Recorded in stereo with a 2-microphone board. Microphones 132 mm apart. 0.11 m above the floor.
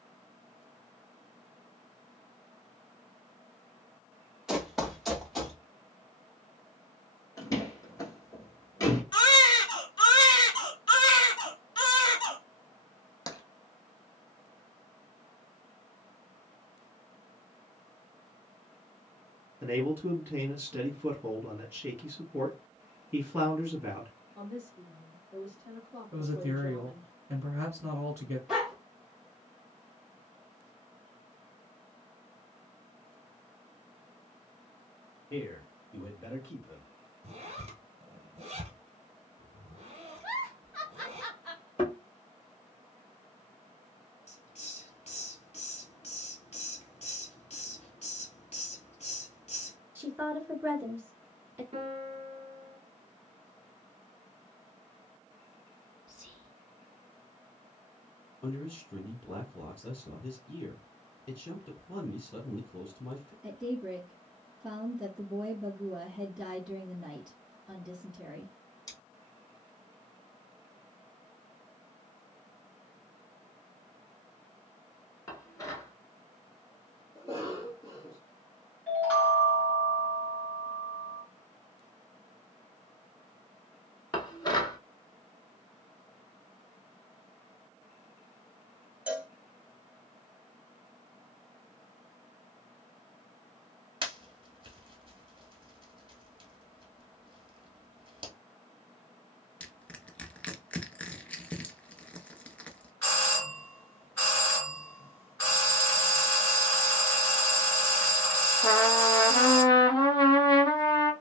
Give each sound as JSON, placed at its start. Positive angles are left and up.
{"t": 4.5, "sound": "running footsteps", "side_deg": -5, "distance_m": 0.6}
{"t": 7.4, "sound": "a door slam", "side_deg": 25, "distance_m": 1.2}
{"t": 9.1, "sound": "a baby crying", "side_deg": 35, "distance_m": 0.6}
{"t": 13.3, "sound": "tapping", "side_deg": 30, "distance_m": 0.6}
{"t": 19.6, "sound": "a man speaking", "side_deg": -15, "distance_m": 1.7}
{"t": 24.4, "sound": "a woman speaking", "side_deg": 5, "distance_m": 1.8}
{"t": 26.1, "sound": "a woman speaking", "side_deg": -20, "distance_m": 1.5}
{"t": 28.5, "sound": "a dog barking", "side_deg": -5, "distance_m": 1.2}
{"t": 35.3, "sound": "a man speaking", "side_deg": 25, "distance_m": 1.6}
{"t": 37.2, "sound": "a zipper", "side_deg": -55, "distance_m": 1.0}
{"t": 40.2, "sound": "a giggle", "side_deg": 5, "distance_m": 1.1}
{"t": 41.8, "sound": "a thud", "side_deg": 40, "distance_m": 1.4}
{"t": 44.3, "sound": "a hiss", "side_deg": 55, "distance_m": 1.1}
{"t": 50.0, "sound": "a woman speaking", "side_deg": -15, "distance_m": 1.2}
{"t": 51.7, "sound": "a piano", "side_deg": -50, "distance_m": 0.6}
{"t": 56.1, "sound": "whispering", "side_deg": -5, "distance_m": 3.0}
{"t": 58.4, "sound": "a man speaking", "side_deg": 35, "distance_m": 1.4}
{"t": 63.4, "sound": "a woman speaking", "side_deg": -5, "distance_m": 2.0}
{"t": 68.9, "sound": "scissors", "side_deg": 25, "distance_m": 2.0}
{"t": 75.3, "sound": "dishes clattering", "side_deg": 25, "distance_m": 1.1}
{"t": 77.2, "sound": "a cough", "side_deg": 30, "distance_m": 2.5}
{"t": 78.9, "sound": "a chime", "side_deg": 10, "distance_m": 1.6}
{"t": 84.1, "sound": "dishes clattering", "side_deg": 35, "distance_m": 0.8}
{"t": 89.1, "sound": "a cowbell", "side_deg": -10, "distance_m": 0.7}
{"t": 94.0, "sound": "a pop", "side_deg": -35, "distance_m": 1.1}
{"t": 99.6, "sound": "crushing", "side_deg": 10, "distance_m": 0.5}
{"t": 103.0, "sound": "a doorbell", "side_deg": 20, "distance_m": 1.9}
{"t": 108.6, "sound": "a trumpet", "side_deg": 30, "distance_m": 0.6}